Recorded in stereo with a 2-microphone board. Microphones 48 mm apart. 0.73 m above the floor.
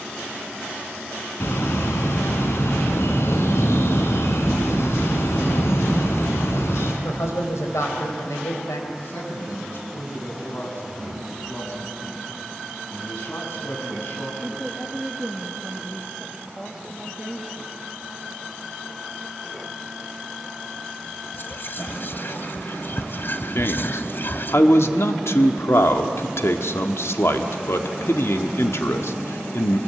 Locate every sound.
1.4 s a bird: 65° left (ahead or behind), 2.5 m
7.0 s a man speaking: 80° left, 3 m
9.0 s a man speaking: 45° left (ahead or behind), 5 m
14.4 s a woman speaking: 5° right (ahead or behind), 1.3 m
21.3 s whispering: 45° left (ahead or behind), 0.6 m
23.6 s a man speaking: 65° left (ahead or behind), 1.3 m